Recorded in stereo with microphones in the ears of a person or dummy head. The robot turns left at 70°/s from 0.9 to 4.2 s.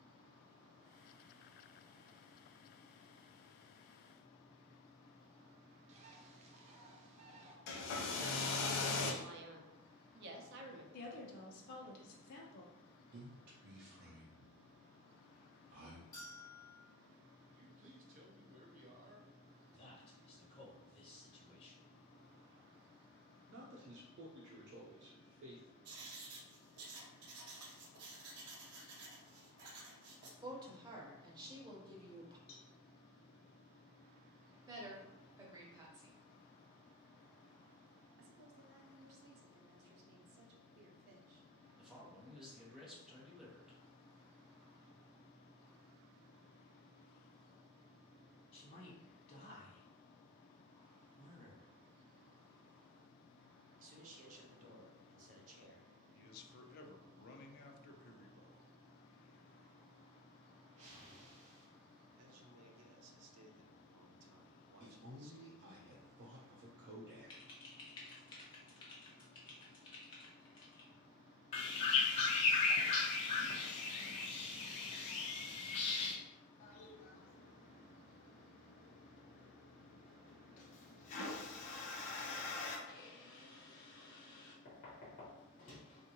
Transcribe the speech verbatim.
Yes, I remember. The other dolls followed his example. Don't refrain. I... Can you please tell me where we are? That is the core of this situation. Not that his portraiture is always faithful. Go to her, and she will give you... Better, agreed Patsy. I suppose the land never sleeps with your masters being such a queer fish. The following is the address which I delivered. She might die. Murder. As soon as she had shut the door and set a chair. He is forever running after Perry. As you may guess, I stayed there a long time. If only I had thought of a Kodak.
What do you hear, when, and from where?
5.9 s a bird: 35° right (ahead or behind), 0.6 m
7.7 s a hair dryer: 65° left (ahead or behind), 0.8 m
9.2 s a man speaking: 55° right (ahead or behind), 0.7 m
10.9 s a woman speaking: 55° left (ahead or behind), 0.8 m
13.1 s a man speaking: 55° right (ahead or behind), 0.7 m
16.1 s a bell: 15° left (ahead or behind), 1.4 m
17.5 s a man speaking: 40° right (ahead or behind), 0.8 m
19.7 s a man speaking: 30° left (ahead or behind), 1.4 m
23.5 s a man speaking: 60° right (ahead or behind), 0.7 m
25.9 s writing: 90° right, 0.7 m
30.4 s a woman speaking: 25° right (ahead or behind), 0.9 m
32.5 s a cowbell: 65° left (ahead or behind), 1.0 m
34.7 s a woman speaking: 20° right (ahead or behind), 0.6 m
38.2 s a woman speaking: 55° right (ahead or behind), 0.6 m
41.8 s a man speaking: centre (ahead or behind), 1.1 m
48.5 s a man speaking: 30° left (ahead or behind), 1.7 m
53.8 s a man speaking: 40° right (ahead or behind), 0.9 m
56.1 s a man speaking: 50° left (ahead or behind), 0.6 m
60.6 s a whoosh: 40° right (ahead or behind), 0.9 m
62.2 s a man speaking: 80° right, 0.8 m
64.8 s a man speaking: 55° right (ahead or behind), 0.7 m
67.3 s typing on a keyboard: 25° left (ahead or behind), 1.0 m
71.5 s a bird: 35° left (ahead or behind), 0.6 m
76.6 s a toilet flushing: 40° left (ahead or behind), 0.8 m
82.9 s a blender: 20° left (ahead or behind), 0.9 m
84.7 s knocking: 30° left (ahead or behind), 0.8 m